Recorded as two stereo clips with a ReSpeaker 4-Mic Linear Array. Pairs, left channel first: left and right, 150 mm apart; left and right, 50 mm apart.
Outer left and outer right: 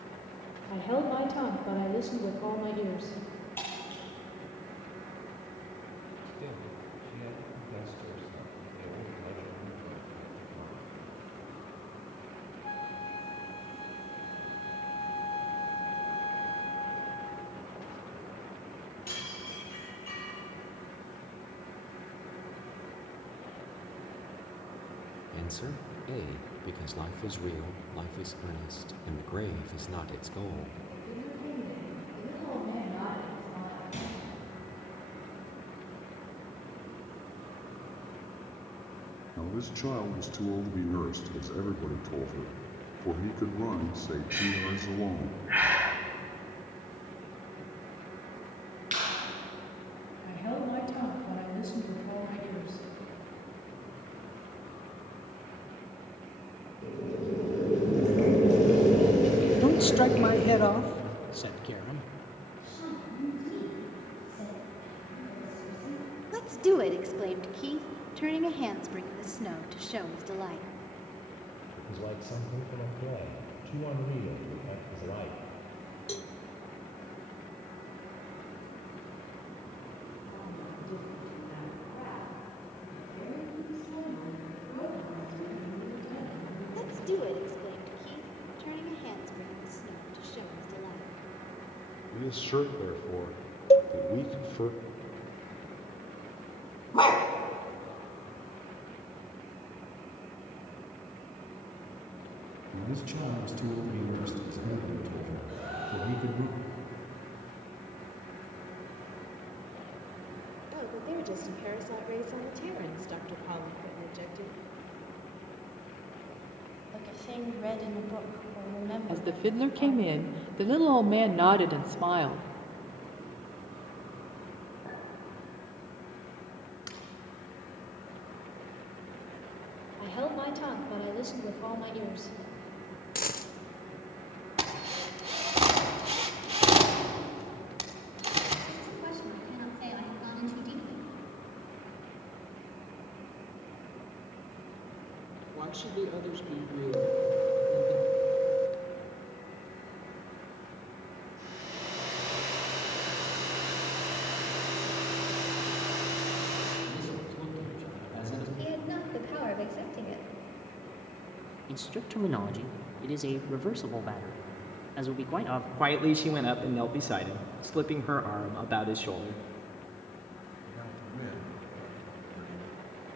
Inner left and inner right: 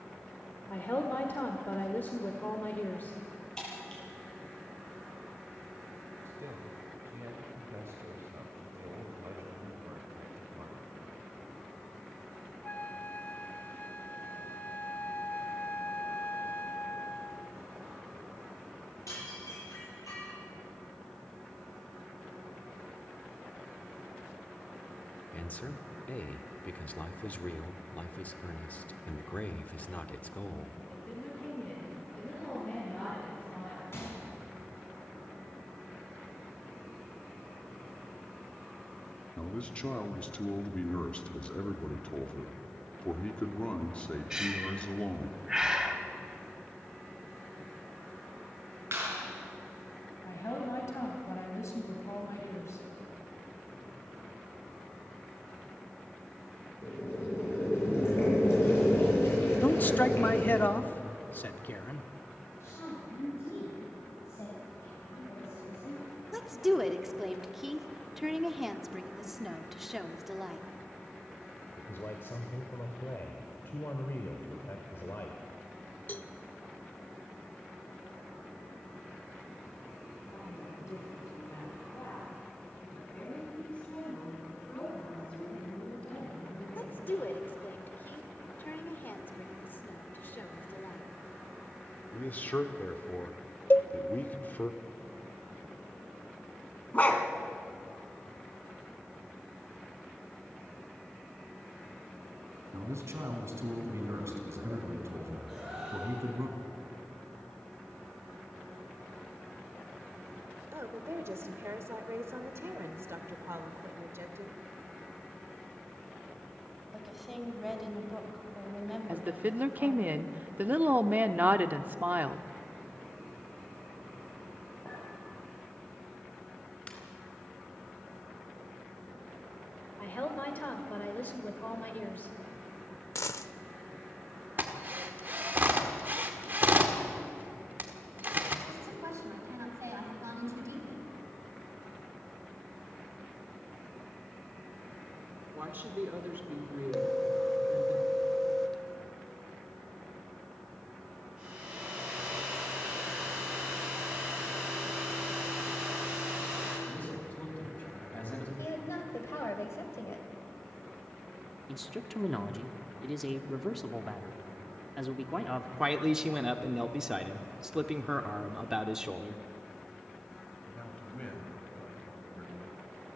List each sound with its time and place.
0.7 s a woman speaking: 40° left (ahead or behind), 1.4 m
3.6 s breaking glass: 15° left (ahead or behind), 8.5 m
6.2 s a man speaking: 65° right (ahead or behind), 2.5 m
12.6 s a flute: 40° left (ahead or behind), 0.8 m
19.1 s dishes clattering: 85° left, 10 m
25.3 s a man speaking: 35° left (ahead or behind), 1.0 m
30.7 s a woman speaking: 25° left (ahead or behind), 9.5 m
33.9 s a gunshot: 55° left (ahead or behind), 5 m
39.4 s a man speaking: 25° left (ahead or behind), 1.3 m
44.3 s breathing: 10° right (ahead or behind), 1.9 m
48.9 s a clap: 55° right (ahead or behind), 7 m
50.2 s a woman speaking: 75° left (ahead or behind), 3 m
56.8 s boiling: 55° left (ahead or behind), 9.5 m
59.6 s a man speaking: 40° left (ahead or behind), 0.8 m
62.6 s a woman speaking: 65° left (ahead or behind), 4 m
66.3 s a woman speaking: 5° right (ahead or behind), 1.2 m
71.8 s a man speaking: 55° left (ahead or behind), 1.5 m
76.1 s a cowbell: 40° left (ahead or behind), 0.9 m
80.2 s a woman speaking: 85° left, 8.5 m
82.8 s a woman speaking: 35° left (ahead or behind), 5 m
86.8 s a woman speaking: 45° left (ahead or behind), 1.7 m
92.1 s a man speaking: 35° left (ahead or behind), 1.2 m
93.7 s a cowbell: 40° left (ahead or behind), 0.9 m
96.9 s a dog barking: 35° left (ahead or behind), 1.8 m
102.7 s a man speaking: 70° right (ahead or behind), 4 m
105.5 s a gasp: 10° right (ahead or behind), 9 m
110.7 s a woman speaking: 60° right (ahead or behind), 1.5 m
116.9 s a woman speaking: centre (ahead or behind), 3 m
119.1 s a woman speaking: 40° right (ahead or behind), 0.7 m
124.8 s a clink: 60° left (ahead or behind), 9 m
126.9 s a ringtone: 30° left (ahead or behind), 4 m
130.0 s a woman speaking: 35° left (ahead or behind), 1.8 m
133.2 s a dropped coin: 75° left (ahead or behind), 0.6 m
134.6 s a drill: 40° right (ahead or behind), 1.7 m
138.7 s a woman speaking: 70° right (ahead or behind), 4.5 m
145.5 s a woman speaking: 45° right (ahead or behind), 1.7 m
146.9 s a phone ringing: 5° left (ahead or behind), 1.1 m
151.4 s a hair dryer: 20° right (ahead or behind), 9.5 m
156.8 s a man speaking: 40° left (ahead or behind), 4 m
158.6 s a woman speaking: 65° left (ahead or behind), 2.5 m
161.7 s a man speaking: centre (ahead or behind), 1.0 m
165.8 s a man speaking: 10° right (ahead or behind), 0.9 m
170.7 s a man speaking: 25° left (ahead or behind), 3 m